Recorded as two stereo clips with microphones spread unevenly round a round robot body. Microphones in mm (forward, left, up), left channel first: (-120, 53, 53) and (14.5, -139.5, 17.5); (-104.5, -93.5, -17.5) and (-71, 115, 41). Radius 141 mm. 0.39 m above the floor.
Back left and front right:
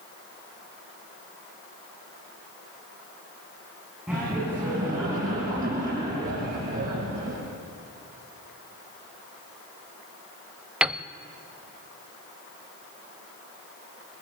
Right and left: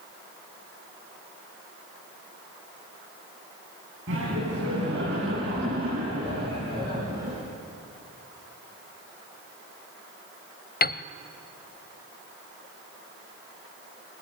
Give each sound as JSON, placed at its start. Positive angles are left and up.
{"t": 4.1, "sound": "laughter", "azimuth_deg": 30, "distance_m": 3.5}
{"t": 10.8, "sound": "a piano", "azimuth_deg": -140, "distance_m": 0.8}